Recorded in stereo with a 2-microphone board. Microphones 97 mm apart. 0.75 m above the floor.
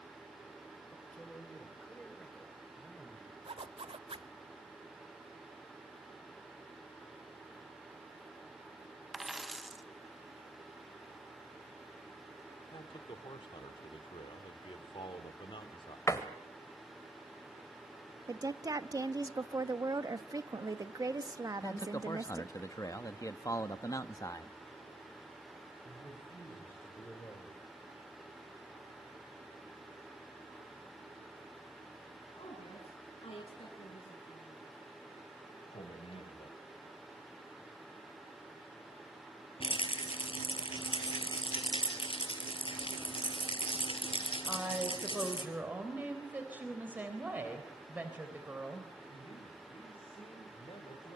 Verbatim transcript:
Took the horse hunter to the trail as we had followed up the mountainside. The decked-out dandies before the world are frequently the greatest Slavons in domestic... took the horse hunter to the trail as he had followed up the mountainside. I suppose your own name fits you in the same way, ventured the girl.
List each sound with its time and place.
0.9 s a man speaking: 15° left (ahead or behind), 3 m
3.5 s a zipper: 70° right (ahead or behind), 0.8 m
9.1 s a dropped coin: centre (ahead or behind), 0.7 m
12.7 s a man speaking: 60° left (ahead or behind), 2 m
16.1 s a door slam: 30° left (ahead or behind), 2.0 m
18.3 s a woman speaking: 40° right (ahead or behind), 0.9 m
21.6 s a man speaking: 35° left (ahead or behind), 1.0 m
25.9 s a man speaking: 30° left (ahead or behind), 3.5 m
32.4 s a woman speaking: 80° left, 7.5 m
35.7 s a man speaking: 75° left (ahead or behind), 4.5 m
39.6 s a rattle: 65° left (ahead or behind), 3.5 m
44.5 s a woman speaking: 20° right (ahead or behind), 3.5 m
49.1 s a man speaking: 65° left (ahead or behind), 4 m